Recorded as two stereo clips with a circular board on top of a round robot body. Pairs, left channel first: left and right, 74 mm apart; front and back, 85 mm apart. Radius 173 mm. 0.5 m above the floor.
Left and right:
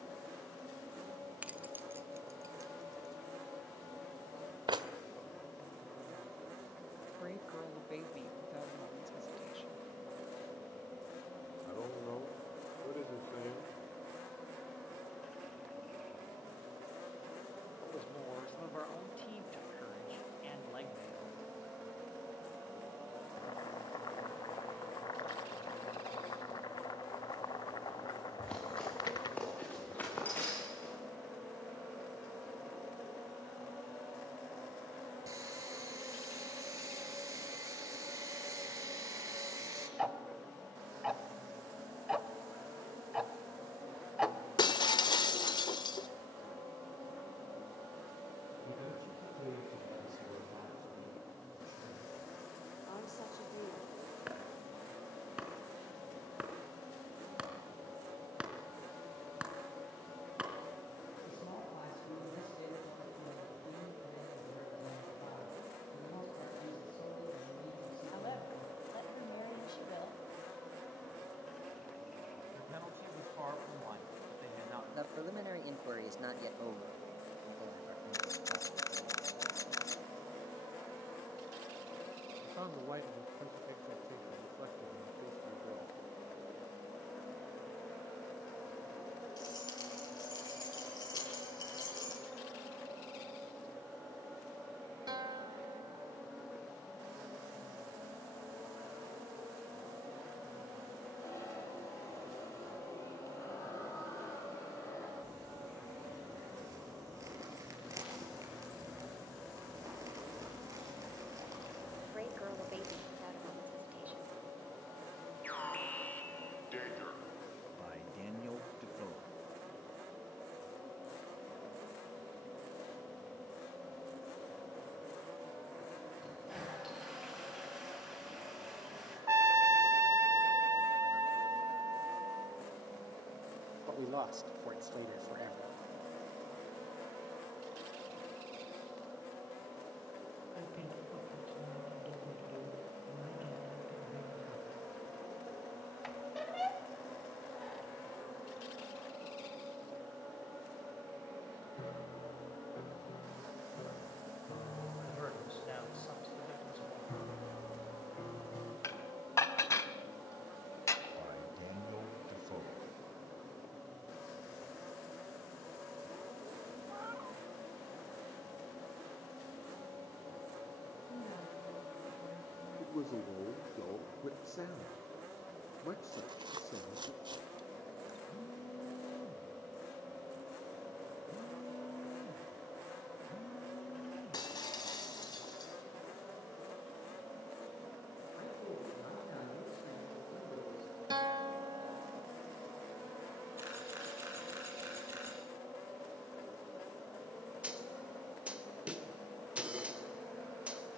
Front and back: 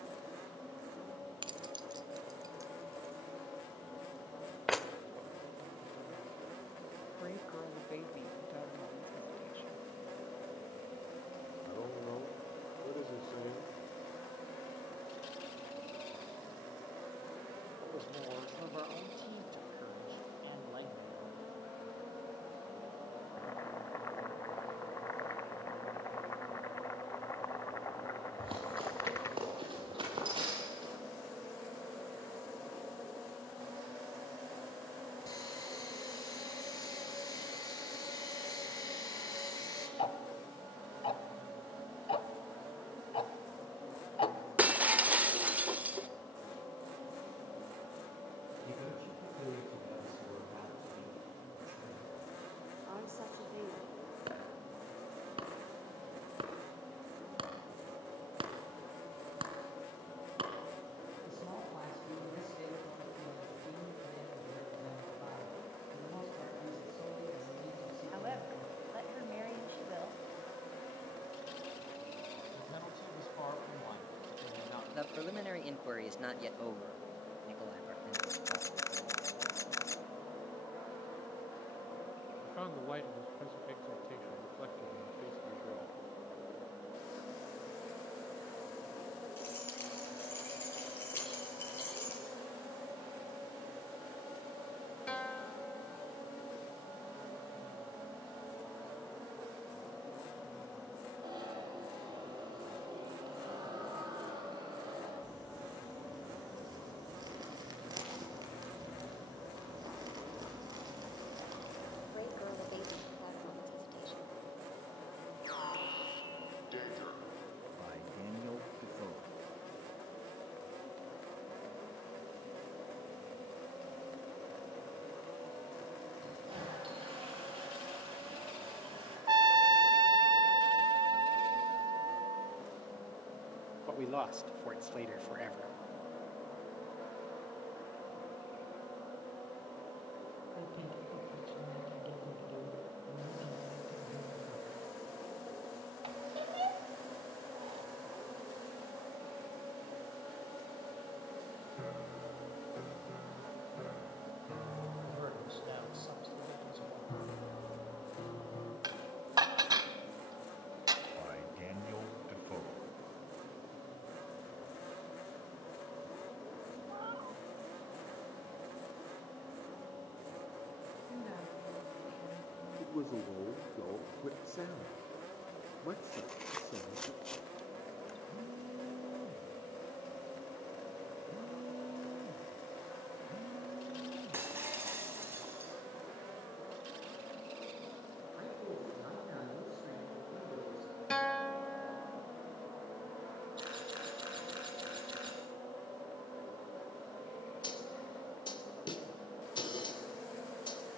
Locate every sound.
1.4 s keys jangling: 160° right, 1.3 m; by 4.9 s 85° right, 1.8 m
7.1 s a woman speaking: 10° right, 1.1 m
11.7 s a man speaking: 30° left, 2.5 m
17.8 s a man speaking: 160° left, 1.9 m
23.4 s boiling: 60° left, 1.1 m
28.4 s running footsteps: 170° left, 10 m; by 30.9 s 150° left, 10 m
35.3 s sawing: 45° right, 4 m
40.0 s ticking: 10° right, 1.3 m
44.6 s breaking glass: 105° left, 0.9 m
48.6 s a man speaking: 135° right, 6 m
52.9 s a woman speaking: 120° left, 2.5 m
54.3 s chopping: 165° right, 4 m
61.2 s a man speaking: 85° left, 6.5 m
68.1 s a woman speaking: 110° left, 3.5 m
72.5 s a woman speaking: 30° right, 4 m
74.9 s a man speaking: 100° right, 1.1 m
78.1 s a camera shutter: 50° left, 0.5 m
82.4 s a man speaking: 75° right, 0.8 m
89.4 s keys jangling: 65° left, 8.5 m
95.1 s a guitar: 75° right, 2.5 m
101.2 s a zipper: 140° left, 7.5 m
105.2 s crumpling: 140° right, 6 m
112.0 s a woman speaking: 20° right, 3 m
115.4 s an alarm: 25° left, 2.5 m
117.8 s a man speaking: 170° right, 1.1 m
126.2 s a toilet flushing: 175° right, 9 m
129.3 s a trumpet: 140° right, 0.6 m
133.9 s a man speaking: 100° right, 1.4 m
140.6 s a man speaking: 160° right, 7 m
146.0 s a squeak: straight behind, 1.8 m
151.8 s a piano: 105° left, 2.5 m
155.1 s a man speaking: 165° left, 4.5 m
157.1 s a piano: 40° left, 4.5 m
158.8 s dishes clattering: 140° left, 1.6 m
161.2 s a man speaking: 110° right, 3 m
166.9 s a cat meowing: 150° right, 0.6 m
171.1 s a woman speaking: 100° left, 4 m
172.8 s a man speaking: 55° left, 1.4 m
176.1 s tearing paper: 80° right, 1.1 m
178.3 s a phone buzzing: 145° left, 2.5 m
184.3 s breaking glass: 115° left, 3.5 m
188.4 s a man speaking: 125° left, 7 m
191.1 s a guitar: 80° right, 1.9 m
193.6 s a camera shutter: 150° right, 7 m
197.6 s a snare drum: 20° right, 3.5 m